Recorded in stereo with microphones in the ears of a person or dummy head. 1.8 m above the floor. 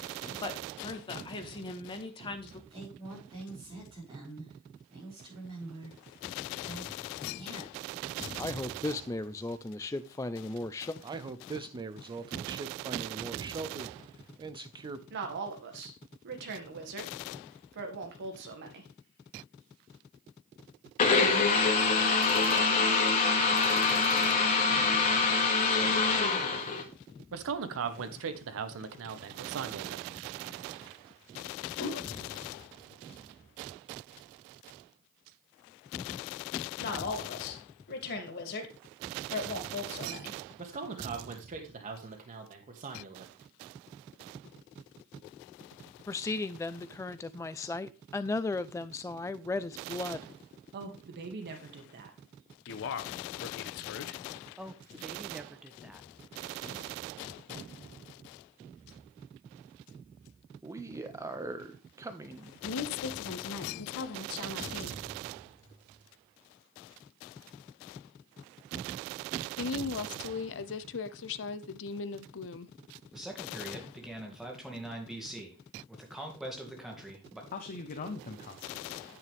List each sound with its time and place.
0.4 s a woman speaking: 25° left (ahead or behind), 1.4 m
2.7 s a woman speaking: 25° right (ahead or behind), 7 m
8.4 s a man speaking: 15° left (ahead or behind), 0.6 m
11.0 s a man speaking: 25° right (ahead or behind), 0.6 m
15.1 s a woman speaking: 55° right (ahead or behind), 2 m
21.0 s a blender: 35° left (ahead or behind), 1.8 m
27.3 s a man speaking: 75° right (ahead or behind), 1.4 m
31.8 s a whoosh: 65° left (ahead or behind), 5.5 m
36.8 s a woman speaking: 55° left (ahead or behind), 2.5 m
40.6 s a man speaking: 45° right (ahead or behind), 1.9 m
46.1 s a woman speaking: 15° left (ahead or behind), 0.5 m
50.7 s a woman speaking: 60° right (ahead or behind), 2.0 m
52.7 s a man speaking: 55° left (ahead or behind), 1.0 m
54.6 s a woman speaking: 10° right (ahead or behind), 0.8 m
60.6 s a man speaking: 20° right (ahead or behind), 1.4 m
62.6 s a woman speaking: 55° left (ahead or behind), 1.3 m
69.6 s a woman speaking: 65° left (ahead or behind), 0.8 m
73.1 s a man speaking: centre (ahead or behind), 2.5 m
77.5 s a man speaking: 45° left (ahead or behind), 0.9 m